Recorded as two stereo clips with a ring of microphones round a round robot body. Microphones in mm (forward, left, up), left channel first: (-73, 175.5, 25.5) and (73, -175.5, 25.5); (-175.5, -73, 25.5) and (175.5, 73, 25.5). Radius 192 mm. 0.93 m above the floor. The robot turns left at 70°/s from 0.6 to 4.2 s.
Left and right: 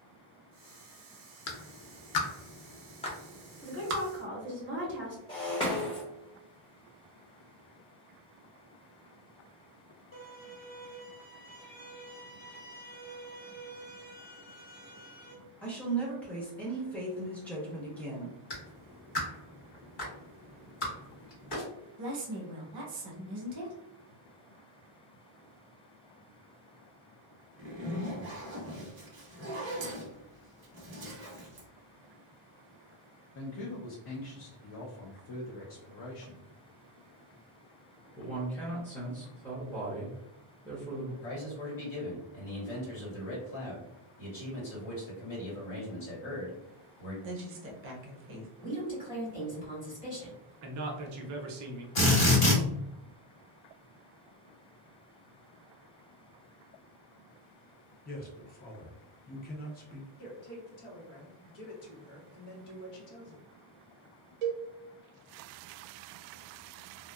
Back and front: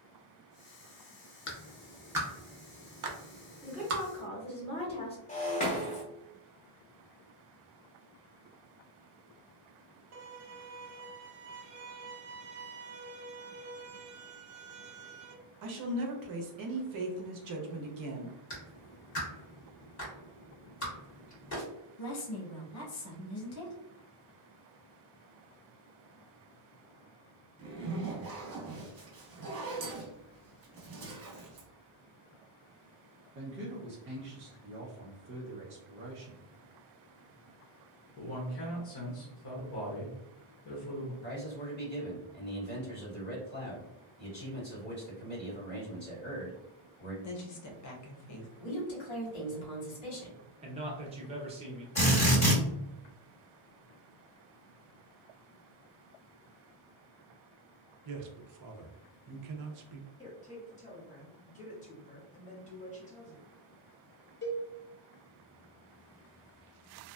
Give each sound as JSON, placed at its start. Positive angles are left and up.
{"t": 1.5, "sound": "a clap", "azimuth_deg": 150, "distance_m": 0.6}
{"t": 3.6, "sound": "a woman speaking", "azimuth_deg": -55, "distance_m": 0.9}
{"t": 5.3, "sound": "breaking glass", "azimuth_deg": 165, "distance_m": 0.5}
{"t": 10.1, "sound": "a violin", "azimuth_deg": 60, "distance_m": 0.5}
{"t": 15.6, "sound": "a woman speaking", "azimuth_deg": 25, "distance_m": 0.8}
{"t": 18.5, "sound": "a clap", "azimuth_deg": 145, "distance_m": 1.8}
{"t": 22.0, "sound": "a woman speaking", "azimuth_deg": -110, "distance_m": 0.8}
{"t": 27.6, "sound": "a zipper", "azimuth_deg": -15, "distance_m": 0.9}
{"t": 33.4, "sound": "a man speaking", "azimuth_deg": 80, "distance_m": 0.6}
{"t": 38.2, "sound": "a man speaking", "azimuth_deg": -165, "distance_m": 0.9}
{"t": 41.2, "sound": "a man speaking", "azimuth_deg": 135, "distance_m": 1.7}
{"t": 47.2, "sound": "a woman speaking", "azimuth_deg": -120, "distance_m": 0.7}
{"t": 48.6, "sound": "a woman speaking", "azimuth_deg": 180, "distance_m": 1.5}
{"t": 50.6, "sound": "a man speaking", "azimuth_deg": -45, "distance_m": 0.6}
{"t": 52.0, "sound": "a drill", "azimuth_deg": 130, "distance_m": 2.0}
{"t": 58.0, "sound": "a man speaking", "azimuth_deg": 50, "distance_m": 0.6}
{"t": 60.2, "sound": "a woman speaking", "azimuth_deg": 130, "distance_m": 1.1}
{"t": 64.4, "sound": "a cowbell", "azimuth_deg": -95, "distance_m": 0.5}